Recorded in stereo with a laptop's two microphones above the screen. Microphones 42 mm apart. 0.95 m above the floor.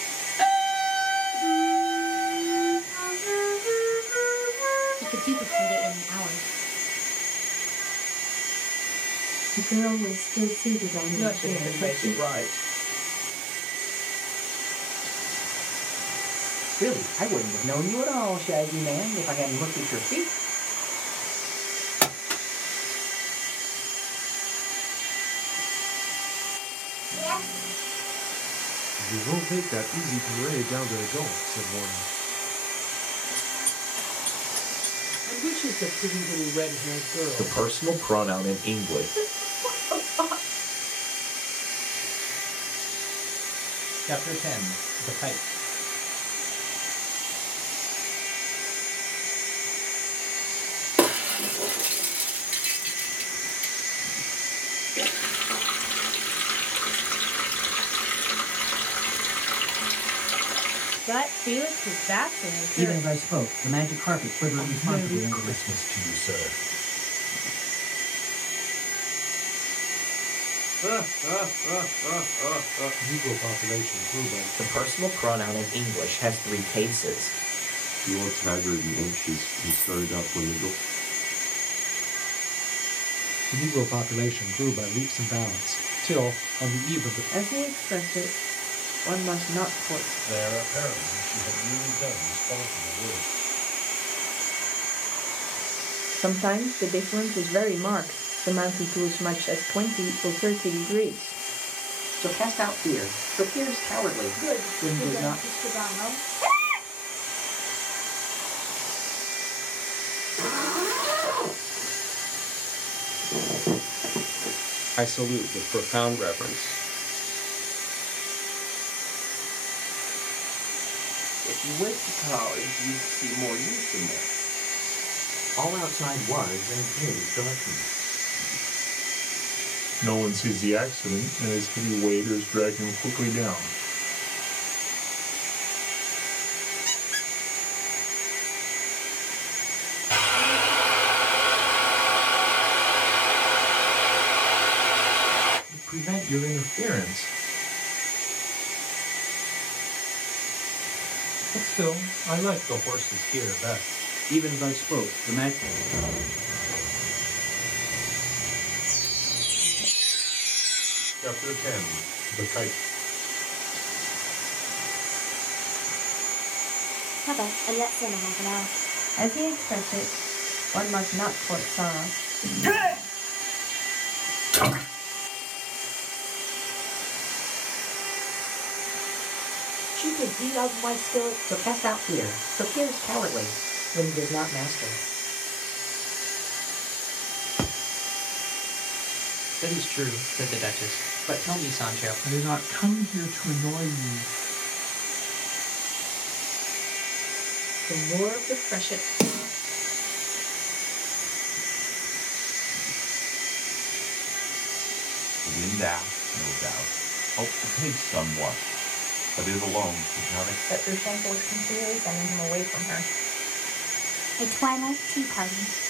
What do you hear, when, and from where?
0.4 s a scream: 10° right (ahead or behind), 0.5 m; by 2.8 s 40° left (ahead or behind), 1.1 m
2.9 s a flute: 40° left (ahead or behind), 1.8 m
5.0 s a woman speaking: 35° right (ahead or behind), 1.1 m
9.6 s a woman speaking: 65° left (ahead or behind), 1.4 m
11.1 s a woman speaking: 50° left (ahead or behind), 1.6 m
16.8 s a man speaking: 30° right (ahead or behind), 0.7 m
22.0 s crumpling: 45° left (ahead or behind), 1.2 m
27.1 s a child speaking: 20° left (ahead or behind), 0.6 m
29.0 s a man speaking: 10° right (ahead or behind), 0.7 m
33.3 s scissors: 60° left (ahead or behind), 1.6 m
35.3 s a woman speaking: 15° left (ahead or behind), 0.6 m
37.4 s a man speaking: 30° left (ahead or behind), 0.8 m
39.1 s laughter: 75° right (ahead or behind), 1.1 m
44.1 s a man speaking: 5° left (ahead or behind), 0.6 m
51.0 s breaking glass: 40° right (ahead or behind), 0.7 m
55.0 s a running tap: 50° left (ahead or behind), 1.0 m
61.1 s a woman speaking: 30° left (ahead or behind), 0.7 m
62.8 s a man speaking: 50° right (ahead or behind), 1.6 m
64.6 s a man speaking: 65° left (ahead or behind), 1.3 m
70.8 s laughter: 75° left (ahead or behind), 1.0 m
73.0 s a man speaking: 15° left (ahead or behind), 0.8 m
74.6 s a man speaking: 50° right (ahead or behind), 0.6 m
78.1 s a man speaking: 40° left (ahead or behind), 1.9 m
79.7 s a dropped coin: 45° left (ahead or behind), 1.7 m
83.5 s a man speaking: 10° right (ahead or behind), 0.7 m
87.3 s a woman speaking: 40° right (ahead or behind), 0.6 m
90.2 s a man speaking: 35° left (ahead or behind), 1.7 m
96.2 s a woman speaking: 70° right (ahead or behind), 0.5 m
102.2 s a man speaking: 40° left (ahead or behind), 1.4 m
104.4 s a woman speaking: 45° right (ahead or behind), 0.8 m
106.4 s a baby crying: 65° right (ahead or behind), 0.8 m
110.4 s a zipper: 65° right (ahead or behind), 1.0 m
115.0 s a man speaking: 20° left (ahead or behind), 0.8 m
121.5 s a woman speaking: 50° right (ahead or behind), 1.0 m
125.6 s a man speaking: 55° left (ahead or behind), 0.8 m
130.0 s a man speaking: 5° left (ahead or behind), 0.8 m
136.8 s a squeak: 50° left (ahead or behind), 0.6 m
140.1 s a drill: 65° left (ahead or behind), 1.4 m
145.7 s a man speaking: 10° left (ahead or behind), 1.0 m
151.5 s a man speaking: 60° right (ahead or behind), 1.3 m
154.3 s a man speaking: 35° left (ahead or behind), 1.0 m
155.6 s a cupboard door: 45° right (ahead or behind), 0.7 m
158.9 s a chime: 70° left (ahead or behind), 1.1 m
161.2 s a man speaking: 80° left, 1.2 m
167.2 s a woman speaking: 65° left (ahead or behind), 0.6 m
169.2 s a woman speaking: 45° left (ahead or behind), 1.7 m
172.4 s a shout: centre (ahead or behind), 1.1 m
174.5 s a splash: 20° right (ahead or behind), 1.3 m
179.9 s a woman speaking: 5° left (ahead or behind), 1.1 m
181.5 s a man speaking: 60° left (ahead or behind), 1.1 m
187.6 s a splash: 50° left (ahead or behind), 0.8 m
189.6 s a man speaking: 5° right (ahead or behind), 1.0 m
192.2 s a woman speaking: 10° right (ahead or behind), 1.3 m
197.9 s a woman speaking: centre (ahead or behind), 0.7 m
199.2 s a snare drum: 20° right (ahead or behind), 1.1 m
205.4 s a man speaking: 45° left (ahead or behind), 1.8 m
210.7 s a woman speaking: 45° left (ahead or behind), 1.5 m
214.4 s a woman speaking: 60° left (ahead or behind), 0.6 m